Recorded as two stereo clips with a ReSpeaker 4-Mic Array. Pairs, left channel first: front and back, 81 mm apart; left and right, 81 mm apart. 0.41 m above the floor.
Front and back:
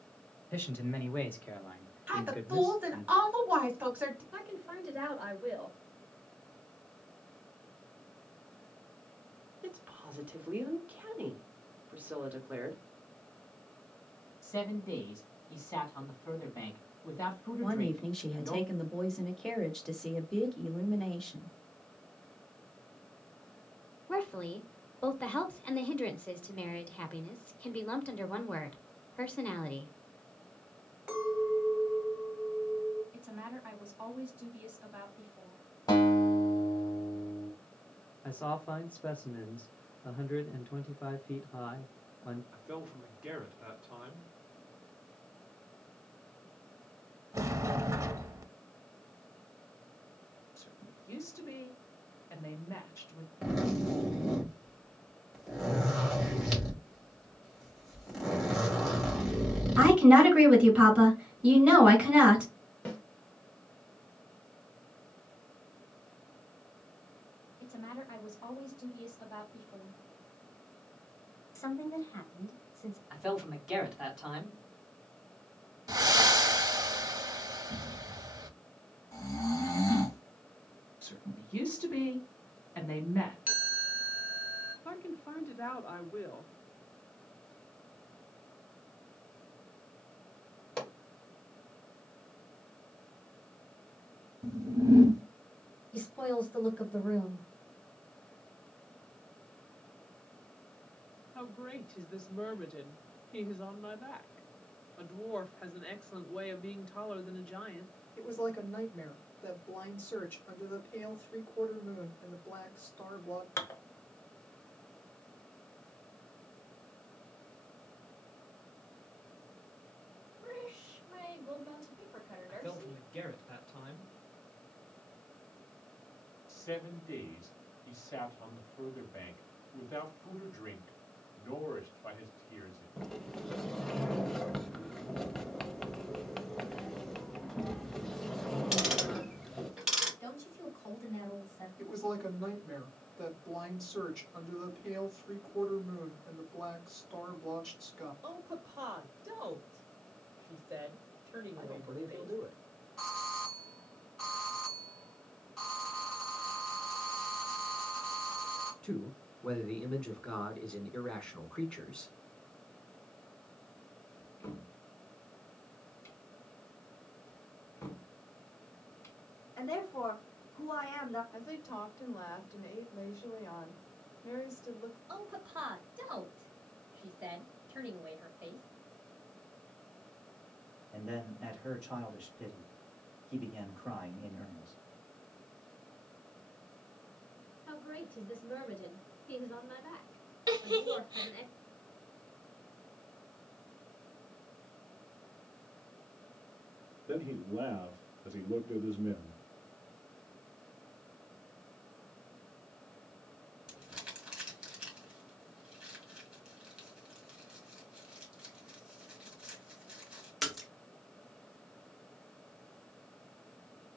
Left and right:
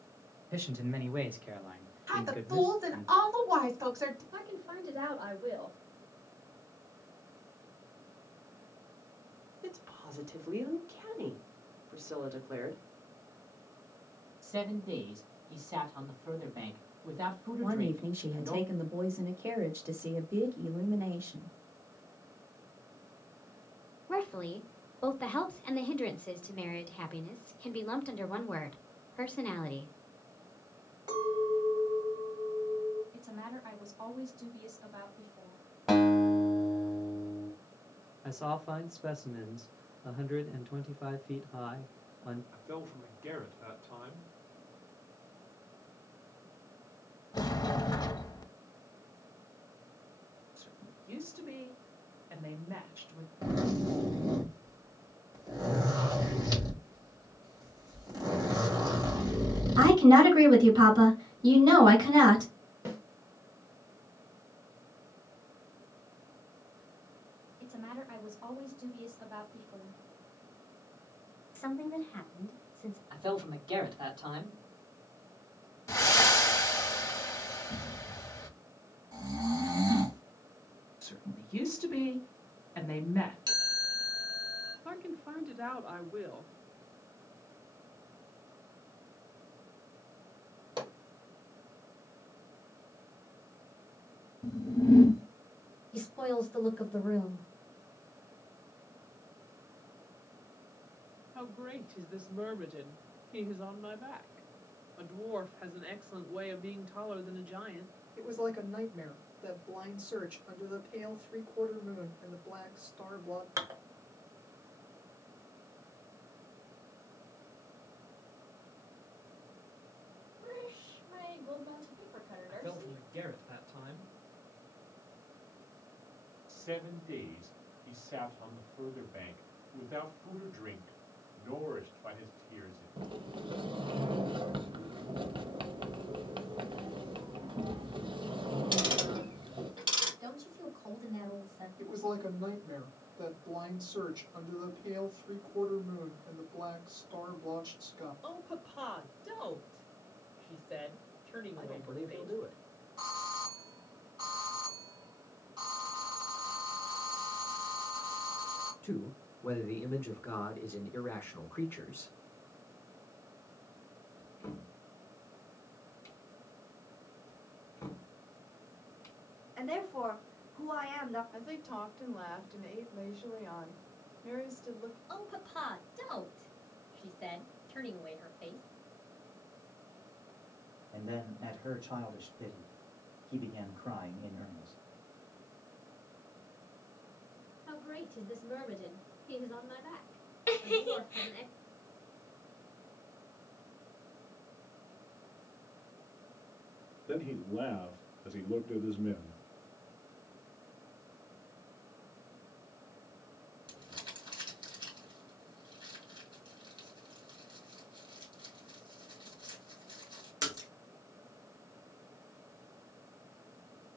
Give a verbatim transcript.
Efficient in many ways, Caroline. Hide the fools and all the wise folks are... If I can find it out, I will. It's positively uncanny, Priscilla declared. Seven days he sat on the further bank without food or One drink. evening she had taken the boys in a carriage to see a big illumination. Roughly, both the helps and the hindrances to married happiness can be lumped under one word: personality. It's a matter I was always dubious about before. I saw fine specimens a hundred and twenty-five feet high. On I fell from a garret that time. Used to be, and they matched with... I cannot agree with you, Papa. You know I cannot. It's a matter I was always dubious about before. Something that happened since I fell from a garret that time. Certainly used to be, and they met. If I can find it out, I will. He spoils the look of the room. How great is this Myrmidon? He is on my back. A dwarf has an excellent way of being taller than a giant. It was like a nightmare, that blind search under the pale three-quarter moon and the black star blood. Where's my gold mounted paper cutter, Darcy? I fell from the garret that time. Seven days he sat on the further bank, without food or drink, nourished by his tears. Don't you feel cold in that old sun? It was like a nightmare, that blind search under the pale three-quarter moon and the black star-blotched sky. Oh, Papa, don't, she said, turning away from the he'll do it. Two, whether the image of God is in irrational creatures. And therefore, who I am, not... As they talked and laughed and ate leisurely on, Mary stood looking... Oh, Papa, don't, she said, turning away her face. And then, at her childish pity, he began crying in earnest. How great is this Myrmidon? He is on my back. A dwarf has an ex Then he laughed as he looked at his men.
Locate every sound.
0.5 s a man speaking: 55° right, 1.2 m; by 3.1 s 85° left, 1.0 m
2.1 s a woman speaking: 120° right, 1.8 m
4.3 s a woman speaking: 95° right, 2 m
9.6 s a woman speaking: 125° right, 1.2 m
14.4 s a man speaking: 50° right, 2.5 m
17.6 s a woman speaking: 80° right, 1.1 m
24.1 s a woman speaking: 45° left, 0.8 m
31.1 s a clink: 105° right, 1.8 m
33.1 s a woman speaking: 110° right, 1.9 m
35.9 s a guitar: straight ahead, 1.5 m
38.2 s a man speaking: 20° right, 0.8 m
42.5 s a man speaking: 115° right, 1.2 m
47.3 s a sliding door: 130° left, 0.5 m
50.6 s a woman speaking: 40° right, 1.3 m
53.4 s a zipper: 90° right, 2.5 m
59.8 s a woman speaking: 105° right, 2.5 m
62.9 s a snare drum: 65° right, 1.5 m
67.6 s a woman speaking: 40° right, 1.9 m
71.5 s a woman speaking: 30° left, 1.1 m
73.1 s a man speaking: 95° right, 2.5 m
75.9 s breathing: 145° left, 0.7 m
79.1 s snoring: 50° right, 2.5 m
81.0 s a woman speaking: 40° left, 1.4 m
83.5 s a chime: 105° right, 2.5 m
84.8 s a woman speaking: 25° right, 0.8 m
90.8 s a pop: 80° right, 2.5 m
94.4 s a whoosh: 135° left, 0.6 m
95.9 s a woman speaking: 40° left, 1.3 m
101.3 s a woman speaking: 50° right, 0.8 m
108.2 s a woman speaking: 35° right, 1.5 m
113.6 s dishes clattering: 50° right, 0.8 m
120.4 s a woman speaking: 90° right, 3 m
122.5 s a man speaking: 75° right, 1.2 m
126.5 s a man speaking: 45° right, 2 m
133.0 s a sliding door: 85° right, 0.5 m
138.7 s ticking: 95° right, 1.8 m
140.2 s a woman speaking: 55° right, 3 m
141.8 s a woman speaking: 85° right, 2.5 m
148.2 s a woman speaking: 170° right, 1.4 m
151.6 s a man speaking: 160° right, 1.1 m
153.0 s a doorbell: 85° right, 2.5 m
158.8 s a man speaking: 65° left, 1.2 m
164.2 s a cupboard door: 45° left, 1.0 m
169.6 s a woman speaking: 15° right, 1.0 m
171.3 s a woman speaking: 5° left, 1.6 m
175.1 s a woman speaking: 160° left, 1.1 m
180.9 s a man speaking: 90° right, 2.5 m
187.7 s a woman speaking: 45° left, 1.5 m
190.5 s a giggle: 150° left, 0.7 m
197.1 s a man speaking: 165° right, 1.0 m
203.7 s crumpling: 100° right, 3 m
210.4 s a splash: 90° right, 1.3 m